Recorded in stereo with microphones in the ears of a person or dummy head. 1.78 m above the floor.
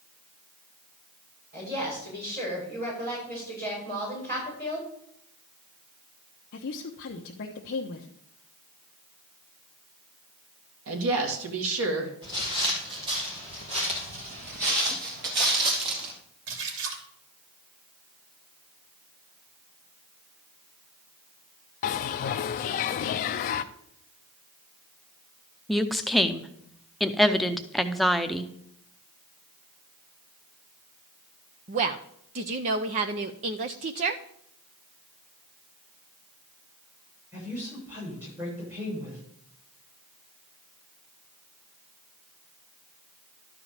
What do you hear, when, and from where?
1.5 s a woman speaking: 50° right (ahead or behind), 6.5 m
6.5 s a woman speaking: 55° left (ahead or behind), 1.0 m
10.9 s a woman speaking: 80° right, 2.5 m
12.2 s footsteps: 25° right (ahead or behind), 3 m; by 16.1 s 45° right (ahead or behind), 2.5 m
16.5 s a splash: 70° right (ahead or behind), 2.5 m
21.8 s a bell: 50° left (ahead or behind), 0.6 m
25.7 s a woman speaking: centre (ahead or behind), 0.7 m
31.7 s a woman speaking: 30° right (ahead or behind), 0.6 m
37.3 s a woman speaking: 15° right (ahead or behind), 7.5 m